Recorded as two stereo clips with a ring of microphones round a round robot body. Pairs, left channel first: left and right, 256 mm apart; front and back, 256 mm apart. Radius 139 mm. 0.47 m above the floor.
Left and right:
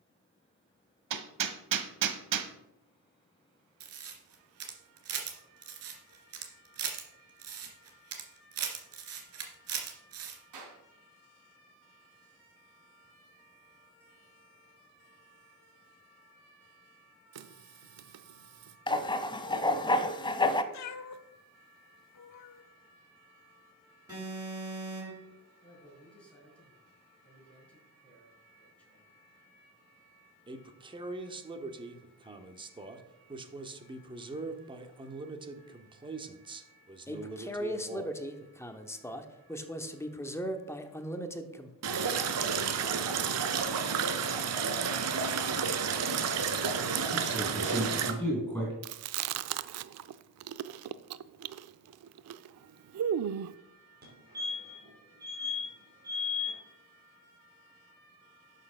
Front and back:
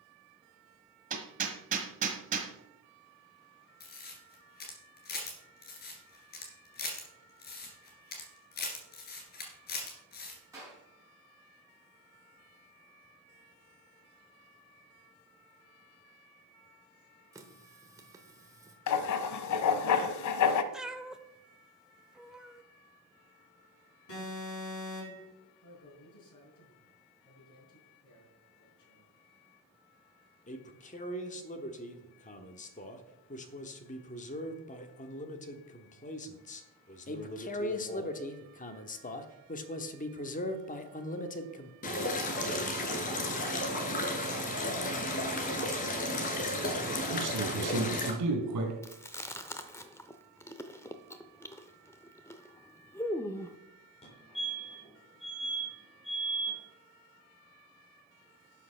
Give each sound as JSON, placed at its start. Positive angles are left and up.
{"t": 1.1, "sound": "hammering", "azimuth_deg": -115, "distance_m": 1.2}
{"t": 3.8, "sound": "a camera shutter", "azimuth_deg": -60, "distance_m": 2.5}
{"t": 10.5, "sound": "a clap", "azimuth_deg": -100, "distance_m": 4.5}
{"t": 17.3, "sound": "a running tap", "azimuth_deg": -100, "distance_m": 0.8}
{"t": 18.9, "sound": "writing", "azimuth_deg": 15, "distance_m": 1.0}
{"t": 20.7, "sound": "a cat meowing", "azimuth_deg": 95, "distance_m": 1.0}
{"t": 24.1, "sound": "an alarm", "azimuth_deg": -10, "distance_m": 7.5}
{"t": 25.6, "sound": "a man speaking", "azimuth_deg": 5, "distance_m": 6.0}
{"t": 30.5, "sound": "a man speaking", "azimuth_deg": -35, "distance_m": 1.1}
{"t": 37.1, "sound": "a man speaking", "azimuth_deg": 20, "distance_m": 1.0}
{"t": 41.8, "sound": "dripping", "azimuth_deg": -65, "distance_m": 1.3}
{"t": 47.1, "sound": "a man speaking", "azimuth_deg": 175, "distance_m": 4.0}
{"t": 48.8, "sound": "chewing", "azimuth_deg": -80, "distance_m": 0.5}
{"t": 54.0, "sound": "a fire alarm", "azimuth_deg": -60, "distance_m": 3.0}